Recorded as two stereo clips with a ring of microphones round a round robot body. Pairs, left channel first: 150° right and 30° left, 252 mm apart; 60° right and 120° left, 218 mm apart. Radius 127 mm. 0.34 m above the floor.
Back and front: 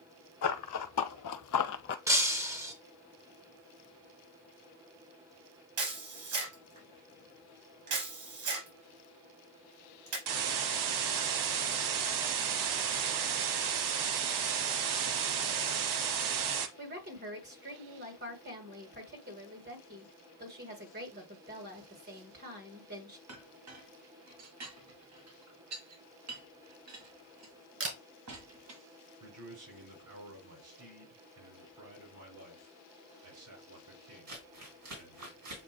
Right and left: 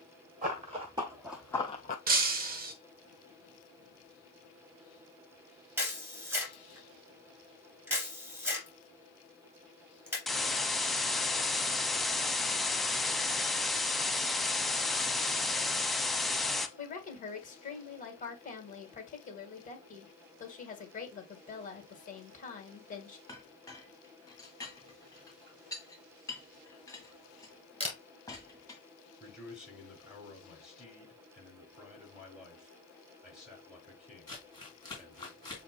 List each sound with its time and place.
0.4 s running footsteps: 175° right, 1.0 m; by 2.0 s 105° right, 0.5 m
2.1 s breaking glass: 105° left, 0.8 m
5.8 s a camera shutter: 40° left, 3 m
10.3 s a hiss: 30° left, 0.7 m
16.8 s a woman speaking: 15° right, 1.9 m
23.3 s a clink: 15° left, 2.0 m
27.8 s a camera shutter: 55° left, 2 m
29.2 s a man speaking: 35° left, 4 m
34.3 s crumpling: 10° left, 3.5 m